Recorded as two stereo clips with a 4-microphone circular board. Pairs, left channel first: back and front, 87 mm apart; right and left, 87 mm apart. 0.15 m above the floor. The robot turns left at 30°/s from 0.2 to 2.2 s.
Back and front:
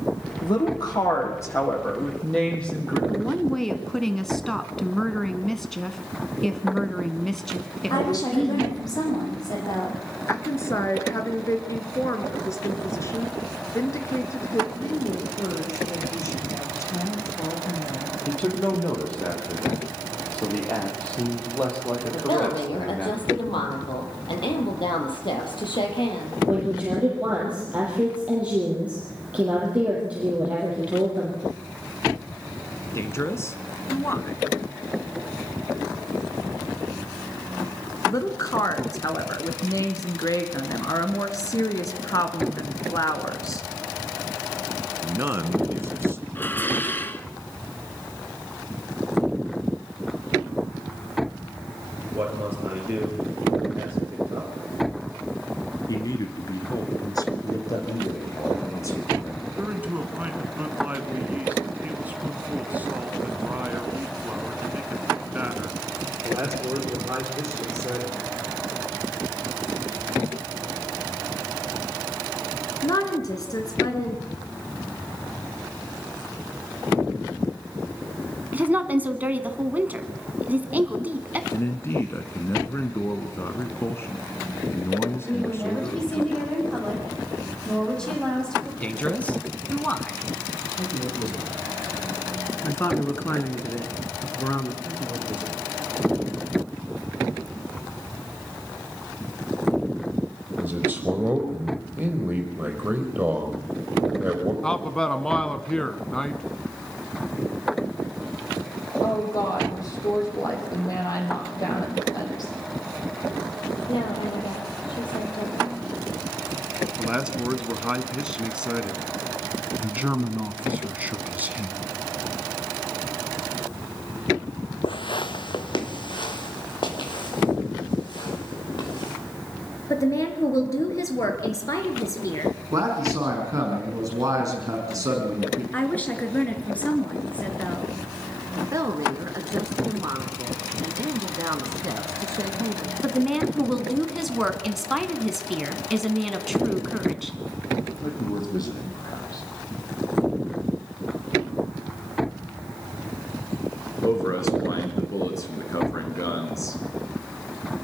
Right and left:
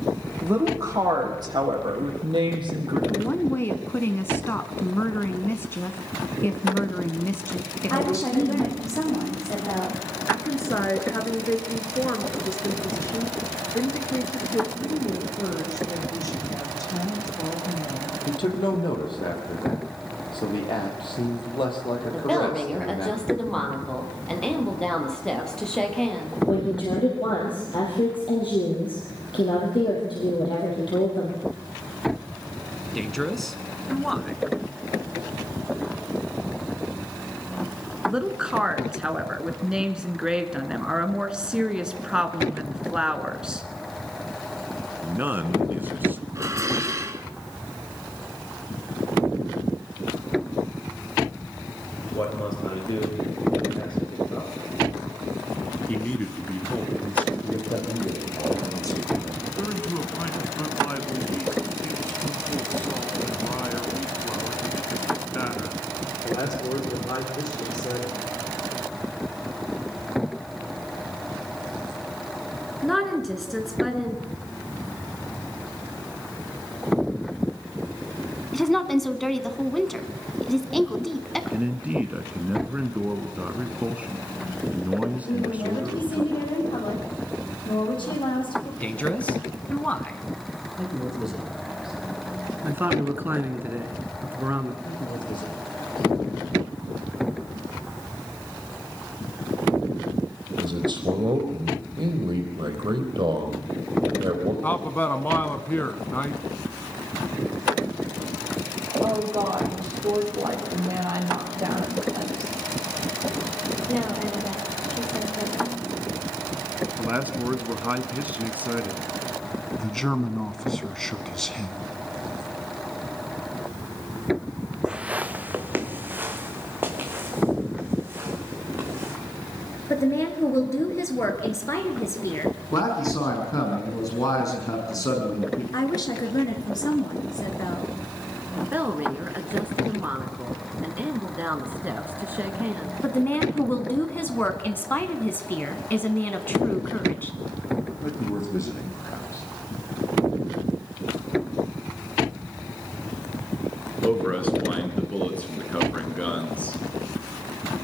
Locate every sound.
0.4 s a woman speaking: 155° left, 6 m; by 3.0 s 100° left, 6 m
3.1 s a woman speaking: 100° right, 1.1 m
7.9 s a woman speaking: 140° right, 8 m
10.3 s a woman speaking: 135° right, 1.9 m
14.8 s a woman speaking: 130° right, 4.5 m
18.3 s a man speaking: 105° right, 4.5 m
22.1 s a woman speaking: 170° right, 4.5 m
26.5 s a woman speaking: 75° right, 5 m
32.9 s a man speaking: 175° right, 1.2 m
38.0 s a woman speaking: 165° left, 1.9 m
45.0 s a man speaking: 40° left, 1.3 m
46.4 s dishes clattering: 125° left, 1.0 m
52.1 s a man speaking: 65° right, 4 m
55.9 s a man speaking: 160° right, 2.0 m
57.4 s a man speaking: 130° right, 4.5 m
59.6 s a man speaking: 50° right, 1.9 m
66.2 s a man speaking: 55° right, 6.5 m
72.8 s a woman speaking: straight behind, 2 m
78.5 s a woman speaking: 5° right, 1.7 m
81.5 s a man speaking: 150° left, 1.2 m
85.2 s a woman speaking: 100° right, 7.5 m
88.8 s a man speaking: 140° right, 1.3 m
90.8 s a man speaking: 175° left, 6 m
92.6 s a man speaking: 140° left, 1.8 m
94.8 s a man speaking: 70° right, 6 m
100.6 s a man speaking: 70° left, 4 m
104.6 s a man speaking: 115° right, 1.0 m
109.0 s a woman speaking: 140° left, 6 m
113.9 s a woman speaking: 170° right, 5 m
117.0 s a man speaking: 60° left, 1.3 m
119.8 s a man speaking: 10° right, 1.1 m
124.8 s footsteps: 170° left, 0.5 m; by 129.2 s 155° left, 7 m
129.9 s a woman speaking: 140° right, 3 m
132.7 s a man speaking: 45° right, 6 m
135.7 s a woman speaking: 115° right, 2.5 m
138.6 s a woman speaking: 30° left, 1.6 m
143.0 s a woman speaking: 85° right, 1.5 m
148.0 s a man speaking: 140° right, 4.5 m
154.0 s a man speaking: 155° right, 2 m